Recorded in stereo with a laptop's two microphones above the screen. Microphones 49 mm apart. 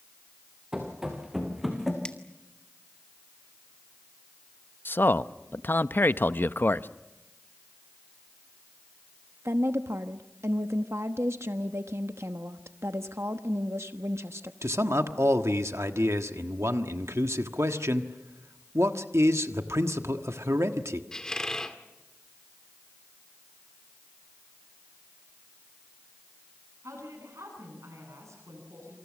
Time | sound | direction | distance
0.7 | running footsteps | 10° right (ahead or behind) | 6 m
2.0 | a finger snap | 20° left (ahead or behind) | 1.2 m
4.8 | a man speaking | 45° left (ahead or behind) | 0.7 m
9.4 | a woman speaking | 60° right (ahead or behind) | 1.1 m
14.6 | a man speaking | 70° right (ahead or behind) | 1.4 m
21.1 | a squeak | 15° left (ahead or behind) | 2.0 m
26.8 | a woman speaking | 85° right | 10 m